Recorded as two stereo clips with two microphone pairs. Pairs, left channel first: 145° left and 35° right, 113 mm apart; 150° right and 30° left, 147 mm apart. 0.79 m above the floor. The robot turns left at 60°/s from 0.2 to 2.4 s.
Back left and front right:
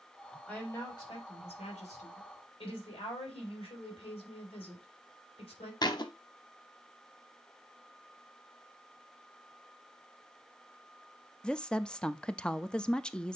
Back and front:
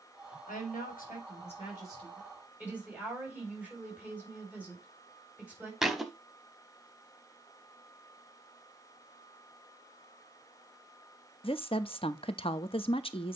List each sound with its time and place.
0.5 s a woman speaking: 135° right, 4 m; by 5.7 s 110° left, 4 m
5.8 s a thud: 120° left, 0.8 m
11.4 s a woman speaking: 130° right, 0.5 m